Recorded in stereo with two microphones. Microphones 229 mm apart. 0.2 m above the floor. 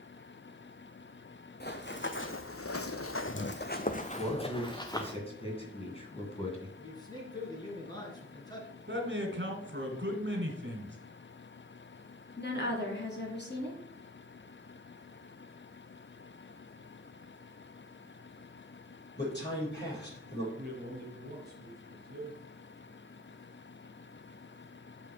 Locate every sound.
1.6 s running footsteps: 45° left (ahead or behind), 1.1 m; by 5.2 s 15° left (ahead or behind), 1.6 m
4.2 s a man speaking: 25° left (ahead or behind), 2.5 m
6.8 s a man speaking: 20° left (ahead or behind), 3 m
8.9 s a man speaking: 55° right (ahead or behind), 1.9 m
12.4 s a woman speaking: 50° left (ahead or behind), 3 m
19.1 s a man speaking: 50° left (ahead or behind), 5 m
20.6 s a man speaking: 45° right (ahead or behind), 2.5 m